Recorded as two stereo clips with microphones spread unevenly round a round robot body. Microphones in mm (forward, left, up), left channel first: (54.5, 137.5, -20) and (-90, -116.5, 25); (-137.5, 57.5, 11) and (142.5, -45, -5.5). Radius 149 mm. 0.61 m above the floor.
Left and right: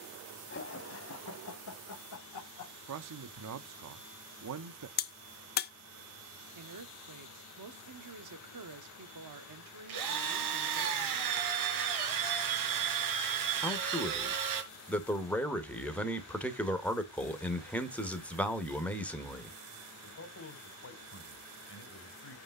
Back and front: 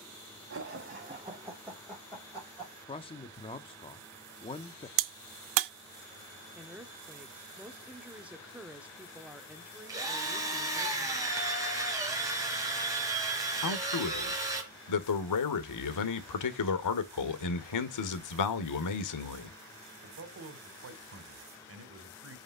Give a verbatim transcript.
Crossing the Penobscot, one... In earthquakes, most injuries occur as people are entering or listening. How true it is that the rarity of any particular article enhances its value amazingly.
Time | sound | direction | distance
0.5 | laughter | 15° left | 1.9 m
2.9 | a man speaking | 130° right | 0.9 m
5.0 | a crack | straight ahead | 0.7 m
6.5 | a woman speaking | 105° right | 1.5 m
9.9 | a drill | 100° right | 3.5 m
13.6 | a man speaking | 140° left | 1.8 m
20.0 | a man speaking | 20° left | 2 m